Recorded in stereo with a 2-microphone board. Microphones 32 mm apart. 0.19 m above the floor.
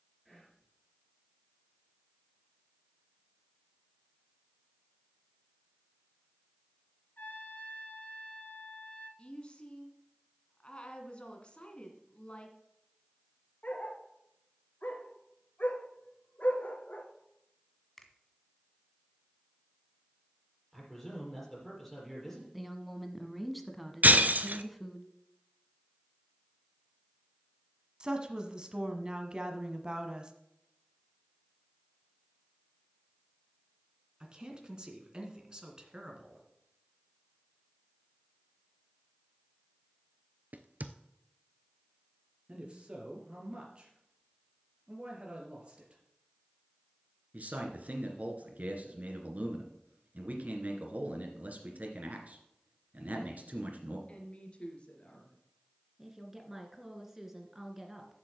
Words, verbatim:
You see, I, I was all excited, like, The young woman arranged the cottage and prepared the food. Such was the storm now gathering about us. I can't conceive anything so terrible. And if so, how much? And why had I lost it? You sight, the thing that holds the gas is made of aluminum, and we can't make a hole in it unless we take an axe. And that makes too much noise. And me too, said Arthur. If you'll get my clothes, Susan, I'll get up.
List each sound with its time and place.
0.2 s whispering: 5° right (ahead or behind), 4 m
7.2 s a trumpet: 65° left (ahead or behind), 1.9 m
9.2 s a woman speaking: 35° left (ahead or behind), 2.0 m
13.6 s a dog barking: 55° left (ahead or behind), 1.5 m
18.0 s a finger snap: 10° left (ahead or behind), 1.4 m
20.7 s a man speaking: 10° left (ahead or behind), 5 m
22.5 s a woman speaking: centre (ahead or behind), 1.2 m
24.0 s breaking glass: 65° right (ahead or behind), 0.6 m
28.0 s a woman speaking: 25° right (ahead or behind), 1.2 m
34.2 s a woman speaking: 25° right (ahead or behind), 2.5 m
40.5 s a crack: 65° right (ahead or behind), 0.8 m
42.5 s a man speaking: 35° right (ahead or behind), 3 m
47.3 s a man speaking: 55° right (ahead or behind), 2.5 m
54.1 s a woman speaking: 35° left (ahead or behind), 3 m
56.0 s a woman speaking: 10° right (ahead or behind), 2.0 m